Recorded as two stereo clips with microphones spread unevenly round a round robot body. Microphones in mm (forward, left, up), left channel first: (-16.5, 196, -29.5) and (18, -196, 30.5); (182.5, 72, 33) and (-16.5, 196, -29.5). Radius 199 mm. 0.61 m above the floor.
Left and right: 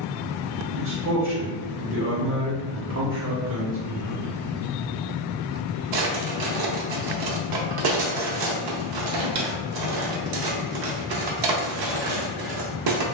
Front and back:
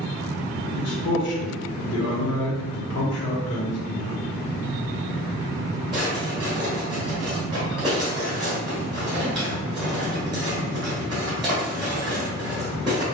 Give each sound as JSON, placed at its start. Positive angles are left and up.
{"t": 0.7, "sound": "a man speaking", "azimuth_deg": -25, "distance_m": 1.3}
{"t": 5.9, "sound": "a drawer", "azimuth_deg": -125, "distance_m": 0.8}